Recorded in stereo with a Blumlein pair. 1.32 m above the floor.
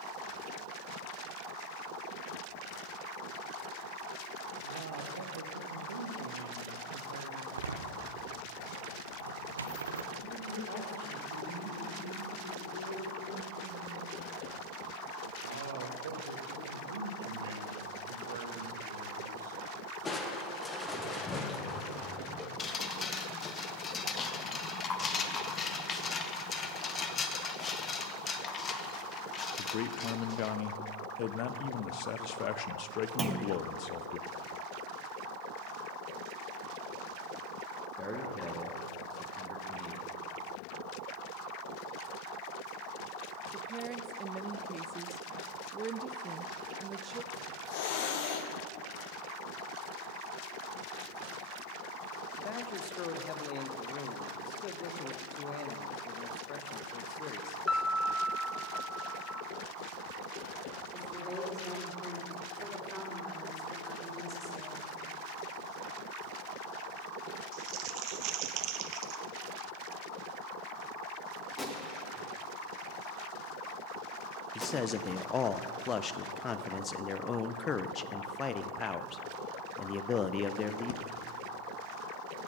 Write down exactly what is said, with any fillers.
Great Tarmangani had not even the satisfaction of striking a blow in self-defense. Buried Devil, September twenty-eighth. The parents, in many cases, were indifferent, and the children. Badger strode heavily into the room, stood looking at the two animals with an expression so serious. He says that they are all flushed with confidence in their own courage and fighting powers, and the ability of their leader.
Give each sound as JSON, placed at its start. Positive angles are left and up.
{"t": 4.6, "sound": "a man speaking", "azimuth_deg": -65, "distance_m": 1.0}
{"t": 7.5, "sound": "a door slam", "azimuth_deg": -70, "distance_m": 0.5}
{"t": 10.1, "sound": "a man speaking", "azimuth_deg": 70, "distance_m": 4.5}
{"t": 15.4, "sound": "a man speaking", "azimuth_deg": -65, "distance_m": 1.3}
{"t": 20.1, "sound": "crushing", "azimuth_deg": 15, "distance_m": 1.2}
{"t": 22.6, "sound": "dripping", "azimuth_deg": 20, "distance_m": 0.9}
{"t": 29.6, "sound": "a man speaking", "azimuth_deg": 40, "distance_m": 0.6}
{"t": 33.2, "sound": "a clunk", "azimuth_deg": -20, "distance_m": 0.5}
{"t": 38.0, "sound": "a man speaking", "azimuth_deg": 15, "distance_m": 1.5}
{"t": 43.5, "sound": "a woman speaking", "azimuth_deg": -25, "distance_m": 0.5}
{"t": 47.3, "sound": "a hiss", "azimuth_deg": 50, "distance_m": 1.0}
{"t": 52.4, "sound": "a man speaking", "azimuth_deg": 40, "distance_m": 0.9}
{"t": 57.7, "sound": "a piano", "azimuth_deg": 10, "distance_m": 0.7}
{"t": 60.9, "sound": "a woman speaking", "azimuth_deg": 5, "distance_m": 3.0}
{"t": 67.5, "sound": "crumpling", "azimuth_deg": -40, "distance_m": 0.6}
{"t": 71.6, "sound": "a gunshot", "azimuth_deg": 10, "distance_m": 1.7}
{"t": 74.5, "sound": "a man speaking", "azimuth_deg": 20, "distance_m": 0.6}
{"t": 80.9, "sound": "breathing", "azimuth_deg": 60, "distance_m": 0.7}